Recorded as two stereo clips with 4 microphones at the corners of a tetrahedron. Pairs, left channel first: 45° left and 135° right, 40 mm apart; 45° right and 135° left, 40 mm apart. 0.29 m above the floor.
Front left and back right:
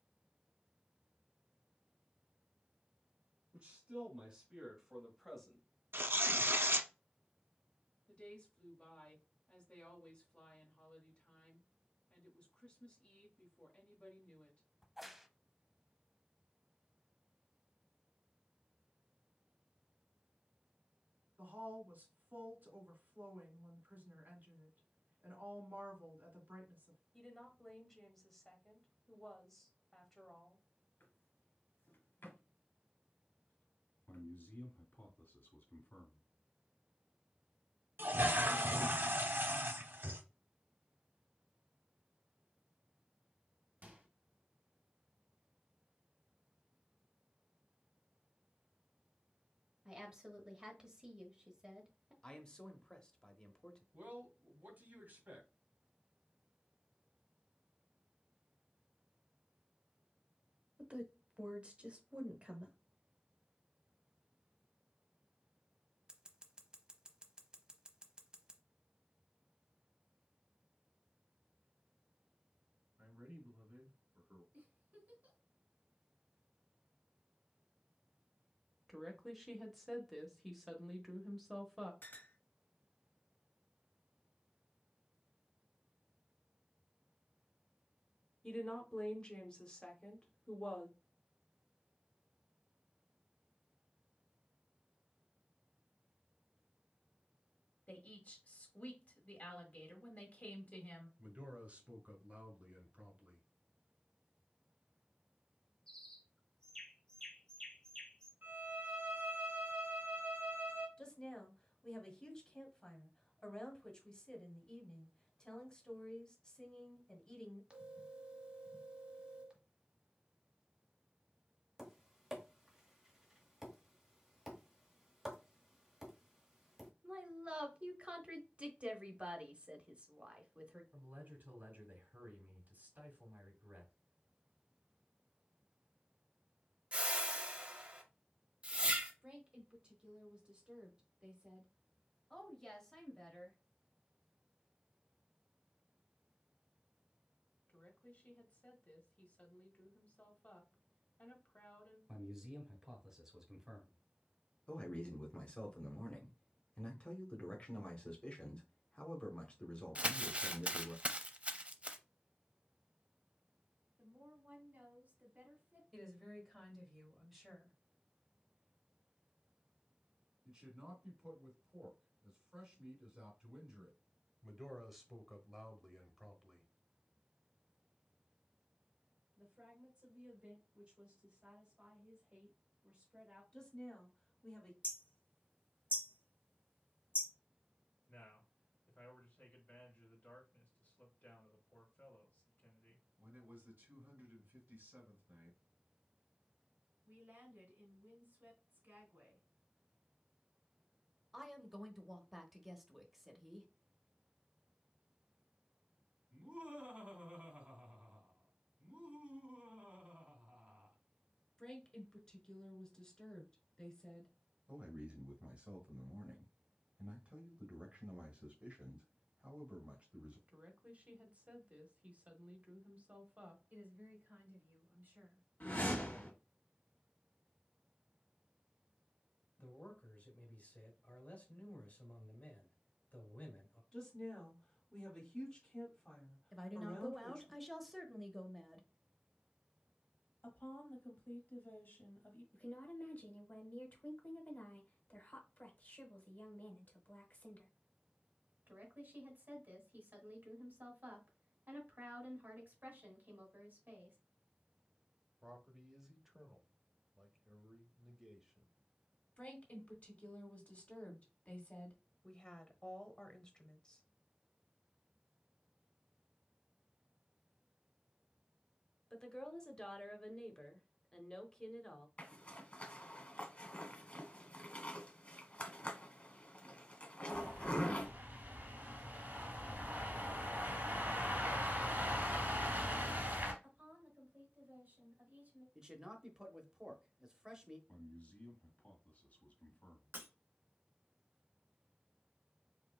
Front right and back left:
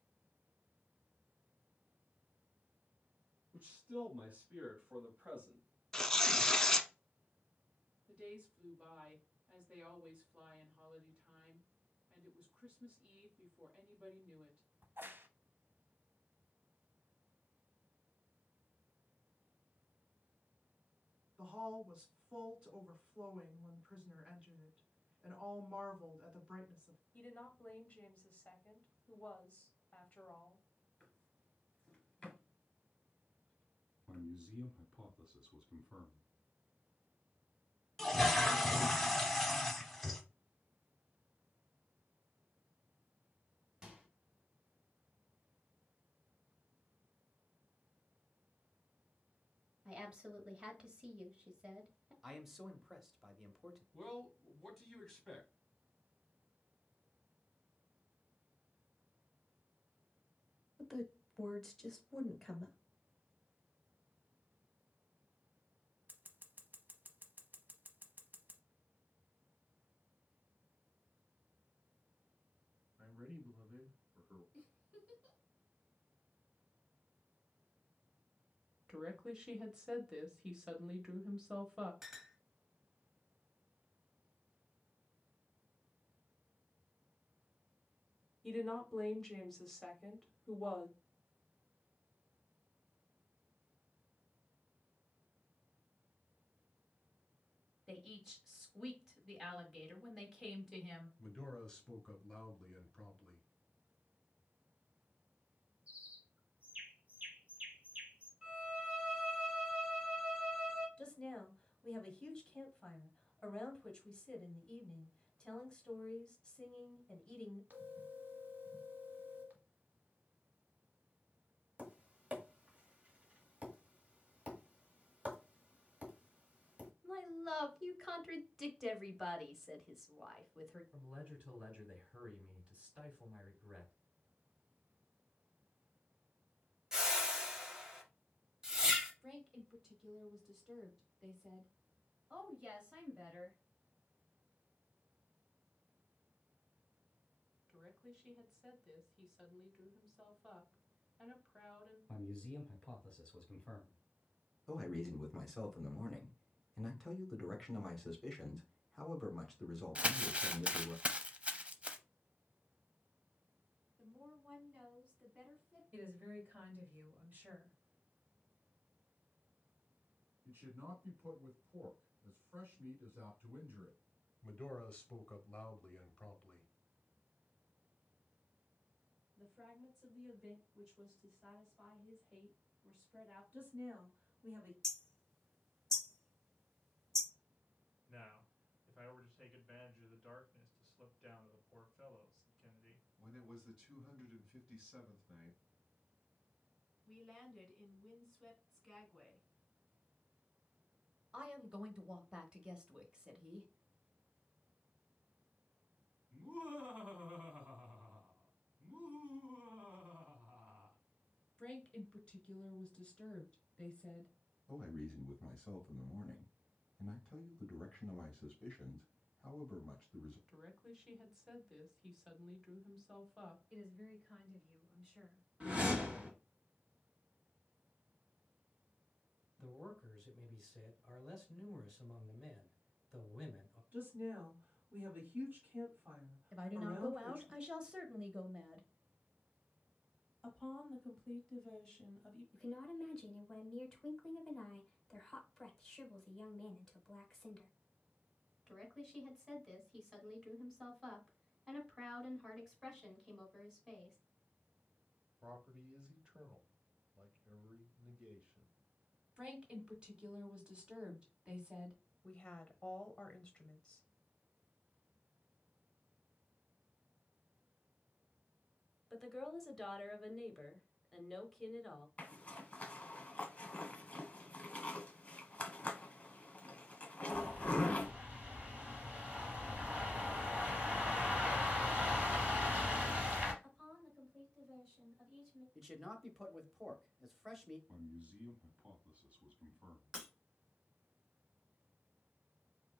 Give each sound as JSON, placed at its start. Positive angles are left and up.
{"t": 3.5, "sound": "a man speaking", "azimuth_deg": 180, "distance_m": 1.6}
{"t": 5.9, "sound": "tearing paper", "azimuth_deg": -120, "distance_m": 0.5}
{"t": 8.1, "sound": "a woman speaking", "azimuth_deg": 90, "distance_m": 1.3}
{"t": 14.8, "sound": "a crack", "azimuth_deg": 140, "distance_m": 0.5}
{"t": 21.4, "sound": "a woman speaking", "azimuth_deg": -160, "distance_m": 2.0}
{"t": 27.1, "sound": "a woman speaking", "azimuth_deg": -25, "distance_m": 0.9}
{"t": 31.0, "sound": "a drawer", "azimuth_deg": 30, "distance_m": 1.6}
{"t": 34.1, "sound": "a man speaking", "azimuth_deg": 60, "distance_m": 2.0}
{"t": 38.0, "sound": "a toilet flushing", "azimuth_deg": -130, "distance_m": 0.7}
{"t": 43.8, "sound": "a microwave", "azimuth_deg": -160, "distance_m": 1.3}
{"t": 49.9, "sound": "a woman speaking", "azimuth_deg": 175, "distance_m": 1.2}
{"t": 52.2, "sound": "a man speaking", "azimuth_deg": 65, "distance_m": 0.9}
{"t": 53.9, "sound": "a man speaking", "azimuth_deg": -135, "distance_m": 2.0}
{"t": 60.8, "sound": "a woman speaking", "azimuth_deg": -125, "distance_m": 1.1}
{"t": 66.1, "sound": "scissors", "azimuth_deg": 160, "distance_m": 0.7}
{"t": 73.0, "sound": "a man speaking", "azimuth_deg": -175, "distance_m": 2.5}
{"t": 74.5, "sound": "a giggle", "azimuth_deg": -170, "distance_m": 2.0}
{"t": 78.9, "sound": "a woman speaking", "azimuth_deg": 150, "distance_m": 0.9}
{"t": 82.0, "sound": "a clink", "azimuth_deg": 60, "distance_m": 0.7}
{"t": 88.4, "sound": "a woman speaking", "azimuth_deg": 30, "distance_m": 0.9}
{"t": 97.9, "sound": "a woman speaking", "azimuth_deg": 60, "distance_m": 1.8}
{"t": 101.2, "sound": "a man speaking", "azimuth_deg": -120, "distance_m": 1.9}
{"t": 105.9, "sound": "a bird", "azimuth_deg": 110, "distance_m": 1.0}
{"t": 108.4, "sound": "a violin", "azimuth_deg": -145, "distance_m": 2.0}
{"t": 111.0, "sound": "a woman speaking", "azimuth_deg": 0, "distance_m": 1.3}
{"t": 117.7, "sound": "a phone ringing", "azimuth_deg": 170, "distance_m": 1.3}
{"t": 121.8, "sound": "tapping", "azimuth_deg": 160, "distance_m": 1.3}
{"t": 127.0, "sound": "a woman speaking", "azimuth_deg": -145, "distance_m": 1.0}
{"t": 130.9, "sound": "a man speaking", "azimuth_deg": -165, "distance_m": 3.0}
{"t": 136.9, "sound": "a whoosh", "azimuth_deg": -160, "distance_m": 1.0}
{"t": 139.2, "sound": "a woman speaking", "azimuth_deg": -150, "distance_m": 1.2}
{"t": 142.3, "sound": "a woman speaking", "azimuth_deg": 105, "distance_m": 1.6}
{"t": 147.7, "sound": "a woman speaking", "azimuth_deg": 60, "distance_m": 1.4}
{"t": 152.1, "sound": "a man speaking", "azimuth_deg": -80, "distance_m": 1.1}
{"t": 154.7, "sound": "a man speaking", "azimuth_deg": 40, "distance_m": 1.0}
{"t": 159.9, "sound": "crumpling", "azimuth_deg": 180, "distance_m": 0.5}
{"t": 164.0, "sound": "a woman speaking", "azimuth_deg": -165, "distance_m": 2.5}
{"t": 165.9, "sound": "a woman speaking", "azimuth_deg": 140, "distance_m": 1.7}
{"t": 170.4, "sound": "a man speaking", "azimuth_deg": 165, "distance_m": 1.6}
{"t": 174.4, "sound": "a man speaking", "azimuth_deg": -60, "distance_m": 0.9}
{"t": 179.4, "sound": "a woman speaking", "azimuth_deg": -145, "distance_m": 1.7}
{"t": 183.5, "sound": "a woman speaking", "azimuth_deg": 105, "distance_m": 1.3}
{"t": 184.8, "sound": "hammering", "azimuth_deg": 35, "distance_m": 0.8}
{"t": 188.1, "sound": "a man speaking", "azimuth_deg": 40, "distance_m": 1.5}
{"t": 193.2, "sound": "a man speaking", "azimuth_deg": -150, "distance_m": 2.5}
{"t": 197.1, "sound": "a woman speaking", "azimuth_deg": -135, "distance_m": 3.0}
{"t": 201.3, "sound": "a woman speaking", "azimuth_deg": 150, "distance_m": 1.0}
{"t": 206.3, "sound": "laughter", "azimuth_deg": 180, "distance_m": 2.5}
{"t": 211.6, "sound": "a woman speaking", "azimuth_deg": -10, "distance_m": 1.5}
{"t": 214.7, "sound": "a man speaking", "azimuth_deg": -135, "distance_m": 1.5}
{"t": 220.5, "sound": "a woman speaking", "azimuth_deg": -150, "distance_m": 1.2}
{"t": 223.7, "sound": "a woman speaking", "azimuth_deg": -160, "distance_m": 2.5}
{"t": 225.6, "sound": "a whoosh", "azimuth_deg": 80, "distance_m": 1.7}
{"t": 229.6, "sound": "a man speaking", "azimuth_deg": 45, "distance_m": 2.0}
{"t": 233.9, "sound": "a woman speaking", "azimuth_deg": 110, "distance_m": 1.3}
{"t": 236.5, "sound": "a woman speaking", "azimuth_deg": 140, "distance_m": 0.9}
{"t": 240.4, "sound": "a woman speaking", "azimuth_deg": 35, "distance_m": 1.9}
{"t": 242.5, "sound": "a woman speaking", "azimuth_deg": 40, "distance_m": 1.4}
{"t": 248.7, "sound": "a woman speaking", "azimuth_deg": -145, "distance_m": 2.0}
{"t": 255.4, "sound": "a man speaking", "azimuth_deg": 160, "distance_m": 1.1}
{"t": 259.4, "sound": "a woman speaking", "azimuth_deg": 80, "distance_m": 1.7}
{"t": 262.2, "sound": "a woman speaking", "azimuth_deg": 0, "distance_m": 1.0}
{"t": 269.1, "sound": "a woman speaking", "azimuth_deg": 25, "distance_m": 0.9}
{"t": 272.2, "sound": "a zipper", "azimuth_deg": 0, "distance_m": 1.1}
{"t": 277.3, "sound": "a bird", "azimuth_deg": -165, "distance_m": 3.0}
{"t": 283.6, "sound": "a woman speaking", "azimuth_deg": -150, "distance_m": 2.5}
{"t": 285.8, "sound": "a man speaking", "azimuth_deg": -155, "distance_m": 0.9}
{"t": 287.9, "sound": "a man speaking", "azimuth_deg": 85, "distance_m": 1.9}
{"t": 290.1, "sound": "breaking glass", "azimuth_deg": -150, "distance_m": 2.0}